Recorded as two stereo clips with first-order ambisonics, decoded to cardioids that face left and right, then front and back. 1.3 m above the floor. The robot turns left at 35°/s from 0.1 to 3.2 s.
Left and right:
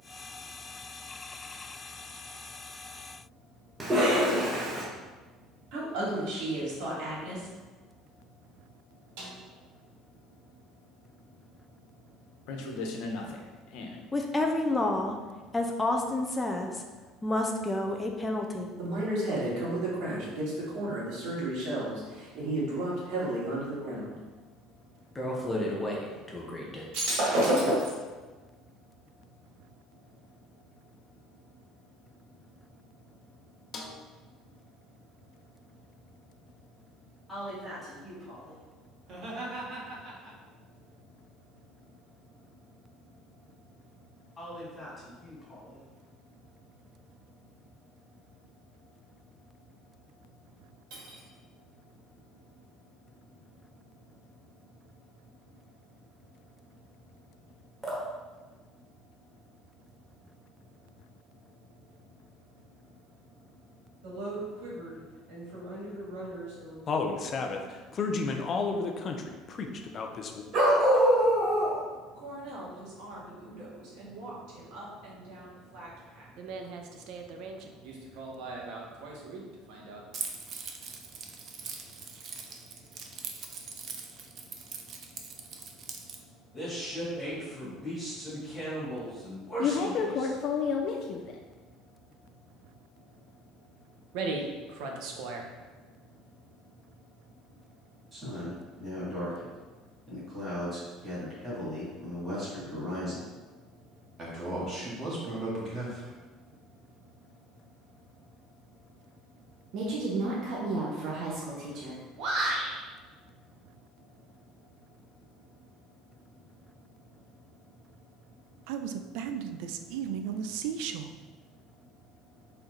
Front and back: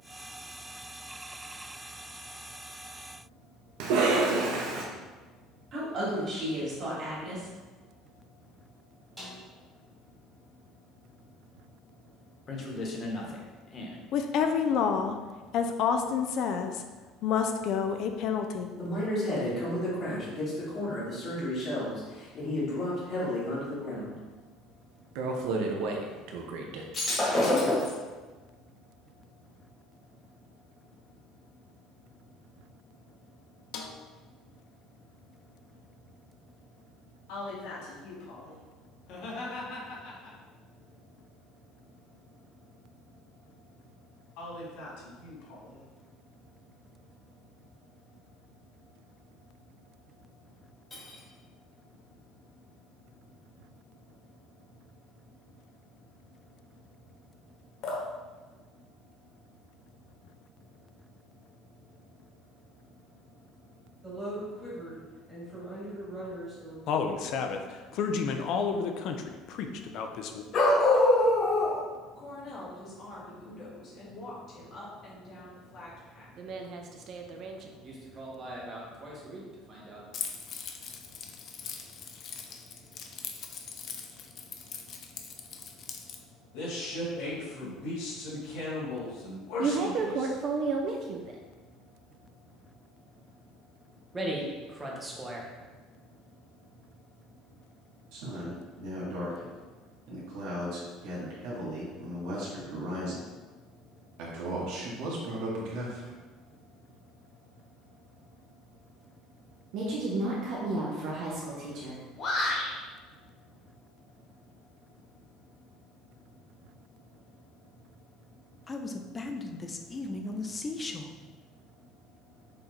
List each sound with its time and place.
3.8 s a cough: 165° right, 1.0 m
5.7 s a woman speaking: 120° right, 3 m
9.2 s a snare drum: 95° right, 2.5 m
12.5 s a man speaking: 60° left, 1.2 m
14.1 s a woman speaking: 10° left, 0.5 m
18.8 s a man speaking: 60° right, 3 m
25.1 s a man speaking: 170° left, 1.1 m
26.9 s breaking glass: 65° right, 2.5 m
33.7 s a snare drum: 25° left, 0.8 m
37.3 s a woman speaking: 5° left, 2 m
39.0 s laughter: 40° right, 2.0 m
44.4 s a woman speaking: 10° left, 3 m
50.9 s cutlery clinking: 75° right, 3 m
57.8 s dripping: 15° right, 1.3 m
64.0 s a woman speaking: 95° right, 2.5 m
66.9 s a man speaking: 30° left, 0.7 m
70.5 s a dog barking: 45° right, 1.6 m
72.2 s a woman speaking: 60° right, 2.5 m
76.4 s a woman speaking: 130° right, 0.8 m
77.8 s a man speaking: 115° right, 1.5 m
80.1 s keys jangling: 45° right, 0.6 m
86.5 s a man speaking: 10° left, 3 m
89.6 s a woman speaking: 135° left, 0.6 m
94.1 s a man speaking: 105° right, 1.2 m
98.1 s a man speaking: 170° right, 2.5 m
104.2 s a man speaking: 150° right, 1.9 m
109.7 s a woman speaking: 135° right, 1.2 m
112.2 s a shout: 55° right, 1.4 m
118.7 s a man speaking: 75° right, 0.5 m